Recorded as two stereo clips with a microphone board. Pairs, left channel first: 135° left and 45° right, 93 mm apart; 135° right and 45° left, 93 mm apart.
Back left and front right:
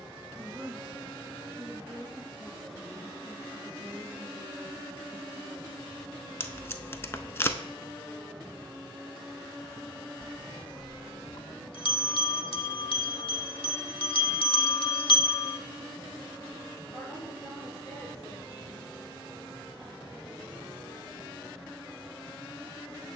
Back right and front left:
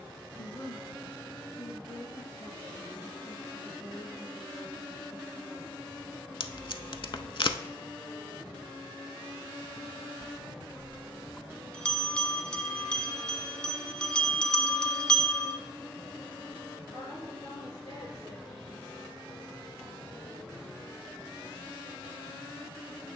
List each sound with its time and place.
0.3 s a woman speaking: 115° right, 4 m
6.4 s tape being pulled: 160° right, 0.5 m
10.2 s a bell: 145° left, 0.6 m
16.9 s a woman speaking: 165° right, 3.5 m